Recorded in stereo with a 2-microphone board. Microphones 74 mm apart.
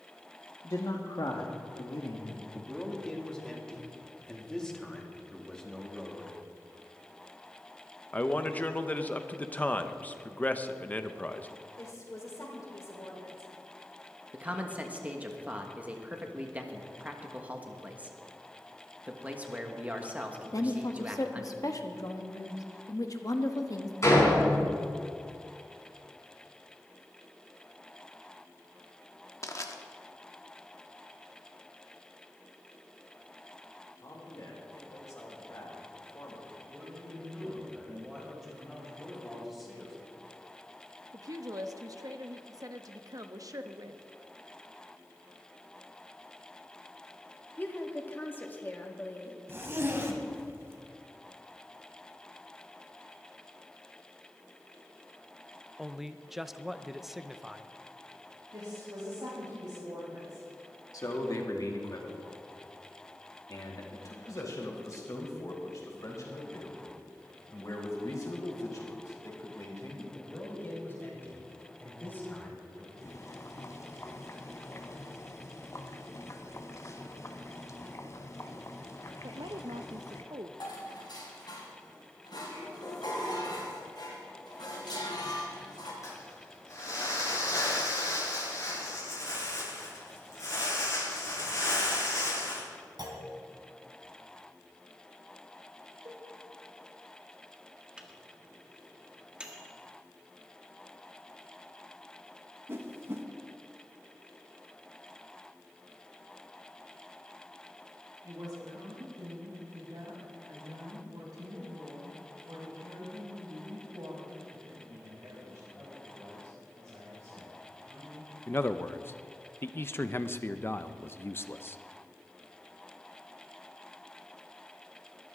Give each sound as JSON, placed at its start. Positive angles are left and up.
{"t": 0.6, "sound": "a man speaking", "side_deg": 70, "distance_m": 1.4}
{"t": 2.5, "sound": "a man speaking", "side_deg": 10, "distance_m": 2.0}
{"t": 8.1, "sound": "a man speaking", "side_deg": 20, "distance_m": 0.8}
{"t": 11.8, "sound": "a woman speaking", "side_deg": 45, "distance_m": 4.0}
{"t": 14.3, "sound": "a man speaking", "side_deg": -20, "distance_m": 1.4}
{"t": 20.5, "sound": "a woman speaking", "side_deg": 55, "distance_m": 1.2}
{"t": 24.0, "sound": "a door slam", "side_deg": 45, "distance_m": 7.0}
{"t": 29.4, "sound": "crushing", "side_deg": 45, "distance_m": 1.2}
{"t": 34.0, "sound": "a man speaking", "side_deg": 50, "distance_m": 4.0}
{"t": 36.7, "sound": "a man speaking", "side_deg": 0, "distance_m": 6.5}
{"t": 41.1, "sound": "a woman speaking", "side_deg": -55, "distance_m": 0.9}
{"t": 47.6, "sound": "a woman speaking", "side_deg": 30, "distance_m": 1.7}
{"t": 49.5, "sound": "a zipper", "side_deg": -35, "distance_m": 1.7}
{"t": 55.8, "sound": "a man speaking", "side_deg": -5, "distance_m": 0.6}
{"t": 58.5, "sound": "a woman speaking", "side_deg": -65, "distance_m": 6.0}
{"t": 60.9, "sound": "a man speaking", "side_deg": 55, "distance_m": 2.5}
{"t": 63.9, "sound": "a man speaking", "side_deg": 50, "distance_m": 4.0}
{"t": 70.1, "sound": "a man speaking", "side_deg": 30, "distance_m": 5.0}
{"t": 73.0, "sound": "boiling", "side_deg": 45, "distance_m": 1.2}
{"t": 79.2, "sound": "a woman speaking", "side_deg": -70, "distance_m": 0.6}
{"t": 80.6, "sound": "dishes clattering", "side_deg": 90, "distance_m": 5.0}
{"t": 86.0, "sound": "crumpling", "side_deg": 50, "distance_m": 6.5}
{"t": 93.0, "sound": "a clunk", "side_deg": -75, "distance_m": 2.5}
{"t": 96.0, "sound": "a cowbell", "side_deg": -60, "distance_m": 1.8}
{"t": 98.0, "sound": "a microwave", "side_deg": -15, "distance_m": 1.6}
{"t": 102.7, "sound": "a whoosh", "side_deg": -35, "distance_m": 1.3}
{"t": 108.2, "sound": "a woman speaking", "side_deg": -65, "distance_m": 6.0}
{"t": 114.5, "sound": "a man speaking", "side_deg": -50, "distance_m": 3.5}
{"t": 118.5, "sound": "a man speaking", "side_deg": 35, "distance_m": 0.6}